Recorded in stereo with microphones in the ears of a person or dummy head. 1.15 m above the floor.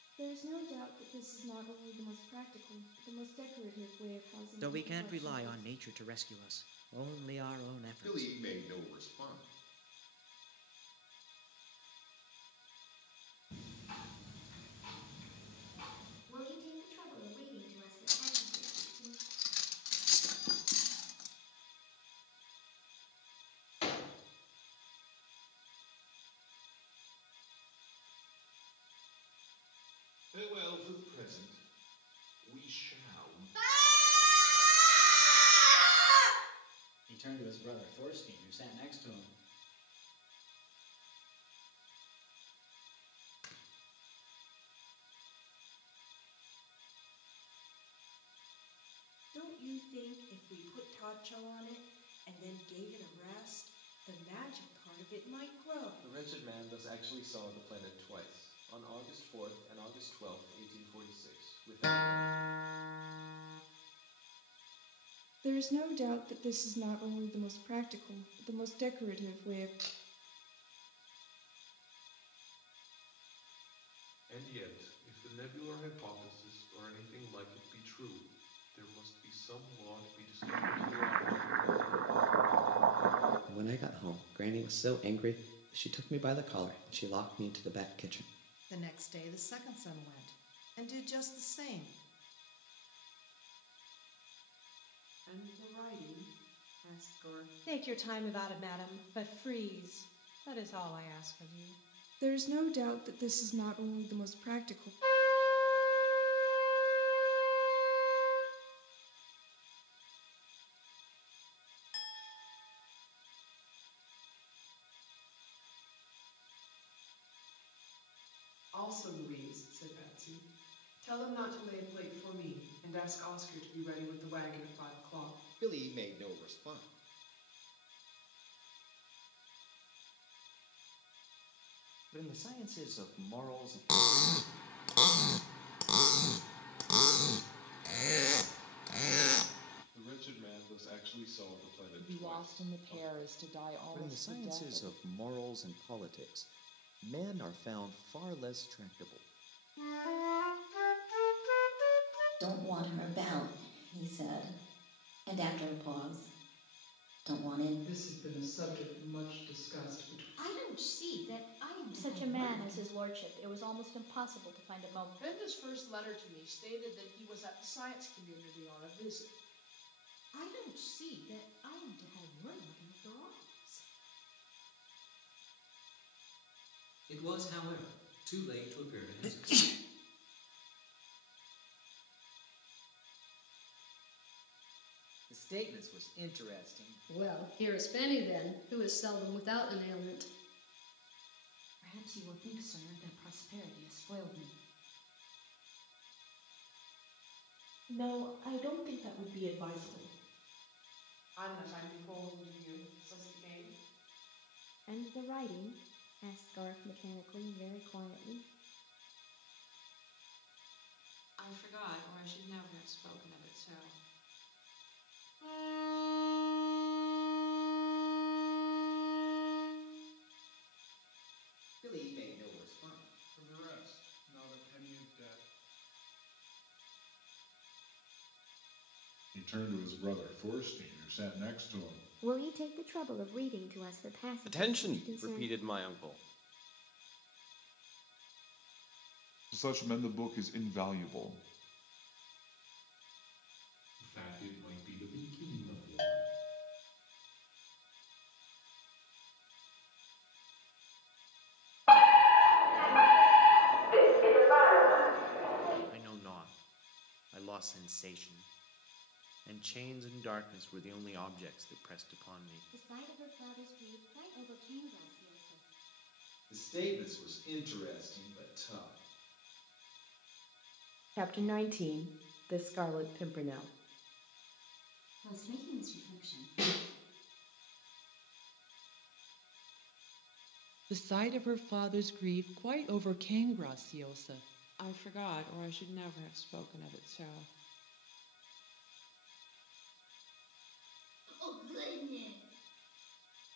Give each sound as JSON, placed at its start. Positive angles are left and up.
{"t": 0.2, "sound": "a woman speaking", "side_deg": -20, "distance_m": 1.3}
{"t": 4.6, "sound": "a man speaking", "side_deg": -45, "distance_m": 0.5}
{"t": 8.0, "sound": "a man speaking", "side_deg": 65, "distance_m": 2.0}
{"t": 13.5, "sound": "ticking", "side_deg": 40, "distance_m": 8.5}
{"t": 16.3, "sound": "a woman speaking", "side_deg": 0, "distance_m": 8.5}
{"t": 18.1, "sound": "cutlery clinking", "side_deg": 75, "distance_m": 1.1}
{"t": 23.8, "sound": "a gunshot", "side_deg": 30, "distance_m": 1.1}
{"t": 30.3, "sound": "a man speaking", "side_deg": -45, "distance_m": 3.0}
{"t": 33.5, "sound": "a shout", "side_deg": -50, "distance_m": 4.5}
{"t": 37.1, "sound": "a man speaking", "side_deg": 60, "distance_m": 4.5}
{"t": 43.4, "sound": "snoring", "side_deg": 65, "distance_m": 2.0}
{"t": 49.3, "sound": "a woman speaking", "side_deg": 50, "distance_m": 3.0}
{"t": 56.0, "sound": "a man speaking", "side_deg": -25, "distance_m": 2.0}
{"t": 61.8, "sound": "a guitar", "side_deg": 60, "distance_m": 1.2}
{"t": 65.4, "sound": "a woman speaking", "side_deg": -35, "distance_m": 1.1}
{"t": 69.8, "sound": "a camera shutter", "side_deg": -10, "distance_m": 2.0}
{"t": 74.3, "sound": "a man speaking", "side_deg": 15, "distance_m": 4.0}
{"t": 80.4, "sound": "boiling", "side_deg": -70, "distance_m": 0.7}
{"t": 83.5, "sound": "a man speaking", "side_deg": -30, "distance_m": 0.6}
{"t": 88.7, "sound": "a woman speaking", "side_deg": 60, "distance_m": 1.2}
{"t": 95.3, "sound": "a woman speaking", "side_deg": -75, "distance_m": 2.0}
{"t": 97.7, "sound": "a woman speaking", "side_deg": 25, "distance_m": 1.4}
{"t": 102.2, "sound": "a woman speaking", "side_deg": -45, "distance_m": 0.7}
{"t": 105.0, "sound": "a trumpet", "side_deg": 20, "distance_m": 5.0}
{"t": 111.9, "sound": "a clink", "side_deg": 85, "distance_m": 2.0}
{"t": 118.7, "sound": "a woman speaking", "side_deg": 75, "distance_m": 5.0}
{"t": 125.6, "sound": "a man speaking", "side_deg": -35, "distance_m": 1.5}
{"t": 132.1, "sound": "a man speaking", "side_deg": 5, "distance_m": 1.3}
{"t": 133.9, "sound": "cutlery clinking", "side_deg": 10, "distance_m": 0.6}
{"t": 139.9, "sound": "a man speaking", "side_deg": 35, "distance_m": 4.5}
{"t": 142.0, "sound": "a woman speaking", "side_deg": -25, "distance_m": 0.7}
{"t": 143.9, "sound": "a man speaking", "side_deg": -15, "distance_m": 0.7}
{"t": 149.8, "sound": "a flute", "side_deg": 75, "distance_m": 1.0}
{"t": 152.4, "sound": "a woman speaking", "side_deg": -40, "distance_m": 1.9}
{"t": 157.8, "sound": "a woman speaking", "side_deg": 60, "distance_m": 4.0}
{"t": 160.4, "sound": "a woman speaking", "side_deg": 40, "distance_m": 3.5}
{"t": 161.9, "sound": "a woman speaking", "side_deg": -40, "distance_m": 1.1}
{"t": 165.2, "sound": "a woman speaking", "side_deg": 5, "distance_m": 2.5}
{"t": 170.3, "sound": "a woman speaking", "side_deg": 50, "distance_m": 1.6}
{"t": 177.1, "sound": "a man speaking", "side_deg": 85, "distance_m": 3.0}
{"t": 179.2, "sound": "a sneeze", "side_deg": 70, "distance_m": 1.3}
{"t": 185.3, "sound": "a man speaking", "side_deg": -10, "distance_m": 1.5}
{"t": 187.1, "sound": "a woman speaking", "side_deg": 70, "distance_m": 1.7}
{"t": 191.8, "sound": "a woman speaking", "side_deg": -10, "distance_m": 1.6}
{"t": 197.9, "sound": "a woman speaking", "side_deg": -20, "distance_m": 2.5}
{"t": 201.4, "sound": "a woman speaking", "side_deg": 5, "distance_m": 8.0}
{"t": 204.9, "sound": "a woman speaking", "side_deg": 30, "distance_m": 0.7}
{"t": 211.4, "sound": "a woman speaking", "side_deg": 85, "distance_m": 2.5}
{"t": 215.4, "sound": "a violin", "side_deg": 25, "distance_m": 6.5}
{"t": 221.8, "sound": "a man speaking", "side_deg": 60, "distance_m": 2.5}
{"t": 223.4, "sound": "a man speaking", "side_deg": 80, "distance_m": 5.0}
{"t": 229.3, "sound": "a man speaking", "side_deg": -10, "distance_m": 2.5}
{"t": 232.2, "sound": "a woman speaking", "side_deg": -10, "distance_m": 0.5}
{"t": 234.5, "sound": "a man speaking", "side_deg": -5, "distance_m": 0.6}
{"t": 239.5, "sound": "a man speaking", "side_deg": 20, "distance_m": 0.8}
{"t": 244.0, "sound": "a man speaking", "side_deg": 85, "distance_m": 5.5}
{"t": 246.0, "sound": "a bell", "side_deg": 45, "distance_m": 1.4}
{"t": 251.9, "sound": "a fire alarm", "side_deg": 5, "distance_m": 7.5}
{"t": 255.9, "sound": "a man speaking", "side_deg": 0, "distance_m": 0.7}
{"t": 262.7, "sound": "a woman speaking", "side_deg": -65, "distance_m": 3.0}
{"t": 266.5, "sound": "a man speaking", "side_deg": 20, "distance_m": 4.5}
{"t": 271.2, "sound": "a woman speaking", "side_deg": -10, "distance_m": 0.9}
{"t": 275.2, "sound": "a woman speaking", "side_deg": 55, "distance_m": 8.0}
{"t": 276.6, "sound": "a snare drum", "side_deg": 35, "distance_m": 7.5}
{"t": 280.9, "sound": "a woman speaking", "side_deg": -45, "distance_m": 0.6}
{"t": 284.8, "sound": "a woman speaking", "side_deg": 30, "distance_m": 0.5}
{"t": 291.3, "sound": "a woman speaking", "side_deg": -45, "distance_m": 4.0}